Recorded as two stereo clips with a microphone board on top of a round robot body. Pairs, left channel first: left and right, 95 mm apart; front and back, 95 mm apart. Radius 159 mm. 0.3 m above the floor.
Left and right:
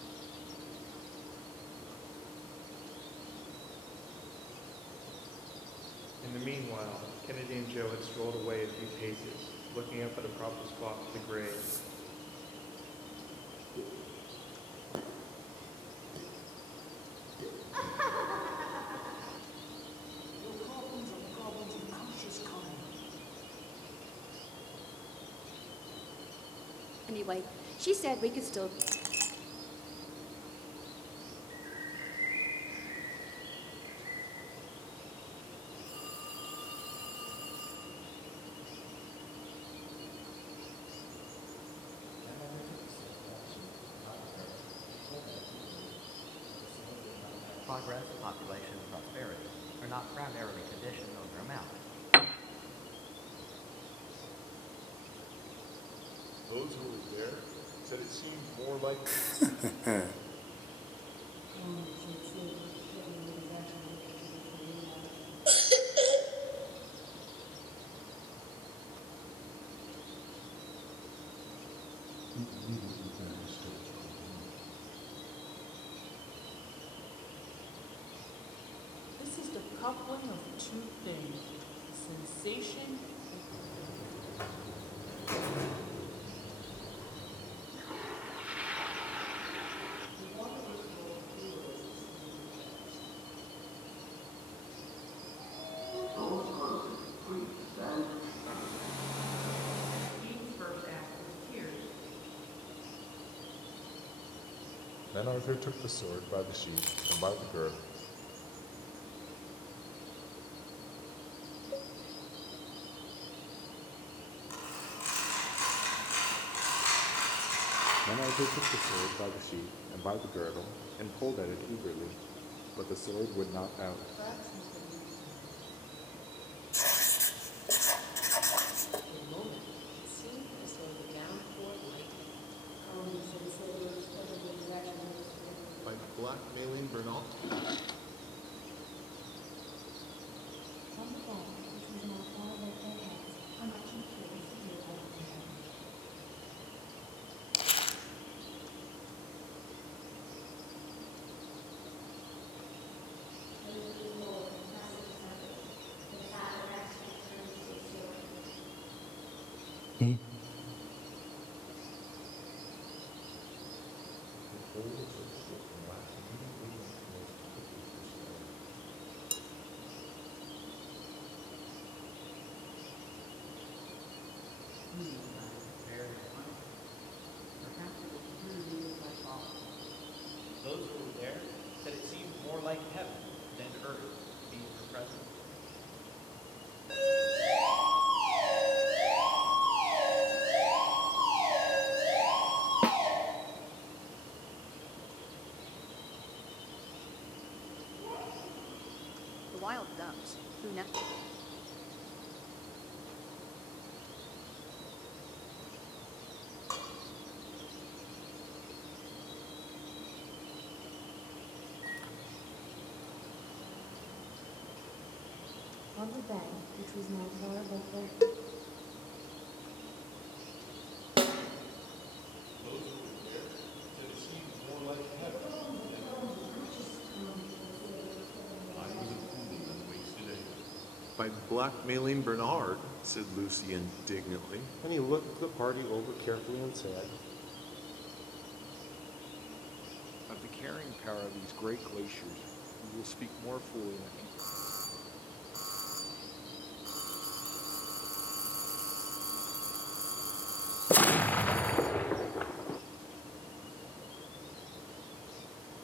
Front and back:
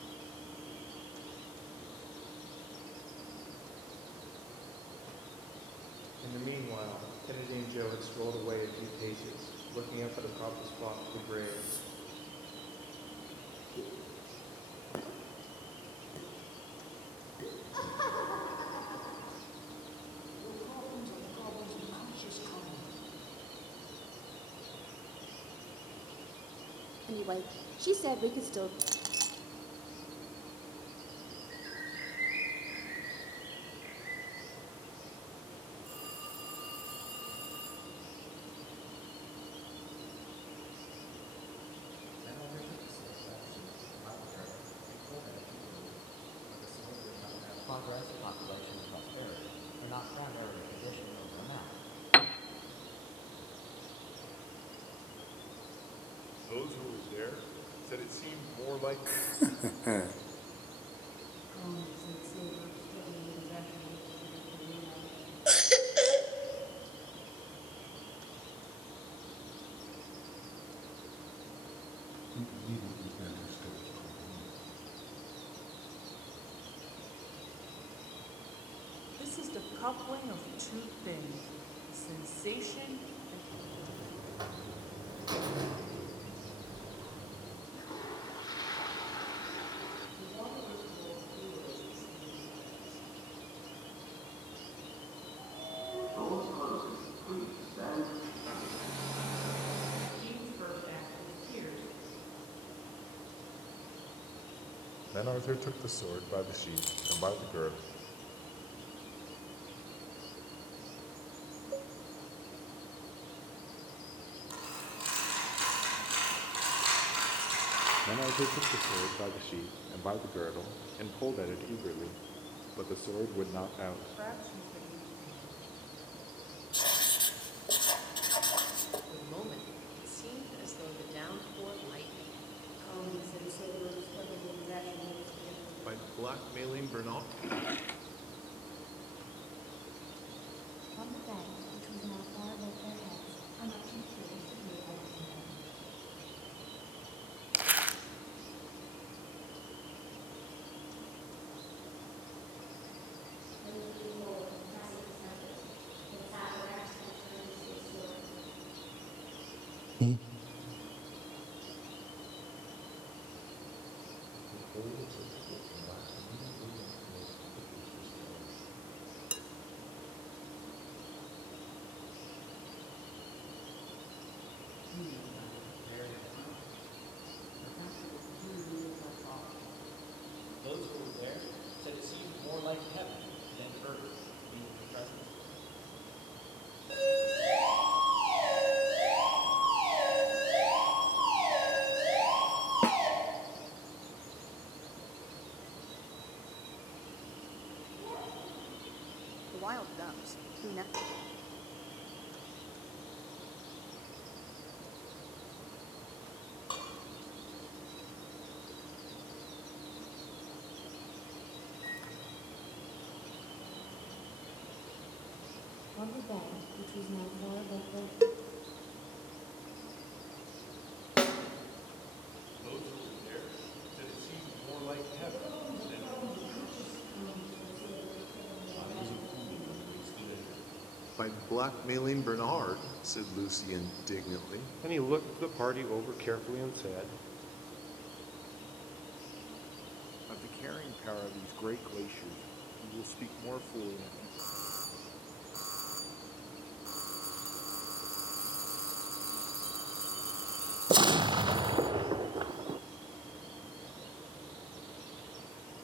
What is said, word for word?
In the meanwhile, Kennedy and Joe had strolled away a few paces, looking up at a proper spot for the grave. Anyway, she said we could still... Progress, population, and prosperity are not primarily conditioned over amount. Those who were there said it seemed more like... This is the coupling of two things, sensation and... Then Arthur took the sword by the sheath and by the girth. Then Arthur took the sword by the sheath and by the girdle and pulled at it eagerly, but the sword would not out. Blackmailing Bernal. Hmm. Those who were there said it seemed more like heaven than earth being the present. The wild gums, who knows? On the bank, which was now far above their heads. Those who were there said it seemed more like heaven than earth. By blackmailing Bernard, said Lucy indignantly. And he looked the party over carefully and said, of the carrying power of these great glaciers, we will speak more fully in a few.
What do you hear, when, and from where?
6.2 s a man speaking: 165° right, 2 m
11.4 s a whoosh: 35° right, 2.5 m
13.8 s a pop: 65° right, 3 m
17.7 s laughter: 15° right, 1.3 m
20.4 s a man speaking: 30° left, 4.5 m
27.1 s a woman speaking: 175° right, 1.4 m
28.8 s a clink: 150° right, 0.6 m
31.5 s a bird: 120° right, 2.5 m
35.8 s a phone ringing: 170° right, 9.5 m
42.2 s a man speaking: 120° left, 5 m
47.7 s a man speaking: 20° right, 3 m
52.1 s a piano: 50° right, 0.6 m
56.5 s a man speaking: 60° right, 2.5 m
59.1 s laughter: 5° right, 1.1 m
61.5 s a woman speaking: 90° right, 3.5 m
65.5 s a baby crying: 100° right, 1.2 m
72.3 s a man speaking: 115° right, 3.5 m
79.2 s a woman speaking: 125° left, 2.5 m
83.5 s a buzzer: 150° left, 2.5 m
87.7 s a toilet flushing: 20° right, 1.9 m
90.2 s a woman speaking: 125° right, 8 m
95.4 s a sliding door: 130° right, 10 m
98.2 s a hair dryer: 135° left, 6 m
100.2 s a woman speaking: 160° left, 6.5 m
105.1 s a man speaking: 50° left, 1.8 m
106.8 s a clink: 15° right, 1.9 m
111.7 s a cowbell: 150° left, 0.5 m
114.5 s a dropped coin: 155° left, 8 m
118.0 s a man speaking: 65° left, 1.3 m
124.2 s a woman speaking: 110° left, 3 m
126.7 s writing: 30° left, 1.4 m
129.1 s a woman speaking: 100° left, 3 m
132.8 s a woman speaking: 65° left, 4.5 m
135.8 s a man speaking: 115° right, 2.0 m
137.3 s a drawer: 65° left, 0.8 m
141.0 s a woman speaking: 90° right, 3 m
143.6 s a woman speaking: 125° right, 8.5 m
147.5 s crumpling: 110° left, 1.0 m
153.6 s a woman speaking: 145° left, 9.5 m
160.0 s breathing: 160° left, 0.6 m
164.3 s a man speaking: 150° right, 2.5 m
169.3 s dishes clattering: 105° right, 1.0 m
174.9 s a man speaking: 35° right, 3 m
180.6 s a man speaking: 165° right, 3.5 m
186.9 s a siren: 170° right, 7.5 m; by 193.1 s 130° left, 8 m
192.8 s a snare drum: 30° right, 0.5 m
198.0 s a child speaking: 140° right, 9.5 m
199.5 s a woman speaking: 170° right, 1.2 m
200.9 s dishes clattering: 120° right, 4 m
206.7 s dishes clattering: 30° left, 3 m
211.8 s a microwave: 45° right, 2 m
216.0 s a woman speaking: 40° right, 2.5 m
218.2 s a cowbell: 130° left, 0.6 m
221.2 s a snare drum: 80° right, 1.6 m
222.6 s a man speaking: 110° right, 4 m
225.2 s a man speaking: 110° left, 9 m
227.1 s a woman speaking: 140° right, 6 m
228.7 s a man speaking: 165° right, 3.5 m
231.2 s a man speaking: 40° right, 1.5 m
234.8 s a man speaking: 110° left, 1.3 m
240.3 s a man speaking: 20° left, 1.0 m
244.4 s a doorbell: 130° right, 2.0 m
250.9 s an explosion: 160° left, 0.5 m